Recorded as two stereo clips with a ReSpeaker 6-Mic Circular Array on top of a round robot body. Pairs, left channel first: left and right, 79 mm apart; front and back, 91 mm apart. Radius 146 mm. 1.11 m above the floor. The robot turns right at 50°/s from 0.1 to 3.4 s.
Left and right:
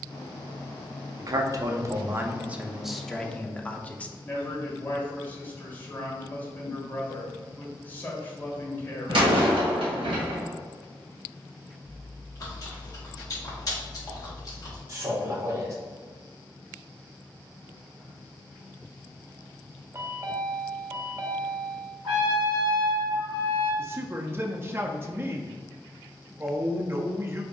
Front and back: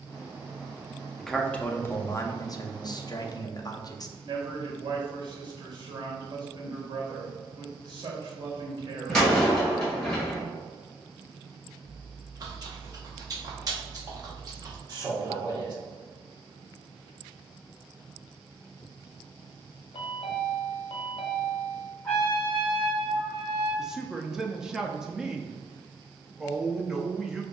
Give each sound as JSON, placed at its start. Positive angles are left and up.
{"t": 1.2, "sound": "a man speaking", "azimuth_deg": -90, "distance_m": 0.6}
{"t": 4.2, "sound": "a man speaking", "azimuth_deg": 150, "distance_m": 1.6}
{"t": 9.1, "sound": "a door slam", "azimuth_deg": -85, "distance_m": 1.0}
{"t": 11.8, "sound": "chewing", "azimuth_deg": 130, "distance_m": 0.9}
{"t": 14.9, "sound": "a man speaking", "azimuth_deg": -140, "distance_m": 1.4}
{"t": 19.9, "sound": "a chime", "azimuth_deg": -30, "distance_m": 0.5}
{"t": 22.0, "sound": "a trumpet", "azimuth_deg": -75, "distance_m": 1.1}
{"t": 23.8, "sound": "a woman speaking", "azimuth_deg": -100, "distance_m": 0.6}